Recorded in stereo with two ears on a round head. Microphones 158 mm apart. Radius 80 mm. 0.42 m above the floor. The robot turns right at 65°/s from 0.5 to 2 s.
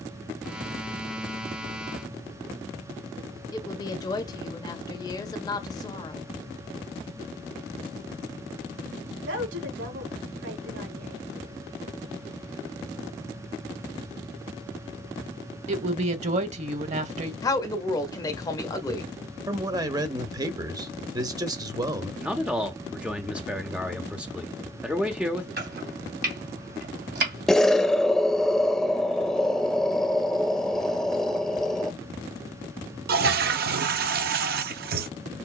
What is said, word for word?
It will be a joy to you in after years, and not a sorrow. No to the devil, faith in our game. It will be a joy to you in after... How in the world can they call me ugly? From what I read in the papers, it is just as well. Not at all, rejoined Miss Berengaria briskly. Better wait here with me.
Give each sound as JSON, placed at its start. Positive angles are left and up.
{"t": 3.5, "sound": "a woman speaking", "side_deg": 20, "distance_m": 1.2}
{"t": 9.3, "sound": "a woman speaking", "side_deg": -75, "distance_m": 3.5}
{"t": 15.7, "sound": "a woman speaking", "side_deg": -40, "distance_m": 1.2}
{"t": 17.4, "sound": "a man speaking", "side_deg": 20, "distance_m": 1.1}
{"t": 19.5, "sound": "a man speaking", "side_deg": -20, "distance_m": 1.0}
{"t": 22.2, "sound": "a man speaking", "side_deg": -5, "distance_m": 0.9}
{"t": 25.6, "sound": "chopping", "side_deg": -55, "distance_m": 2.5}
{"t": 27.5, "sound": "an explosion", "side_deg": 0, "distance_m": 0.6}
{"t": 33.1, "sound": "a toilet flushing", "side_deg": -55, "distance_m": 0.7}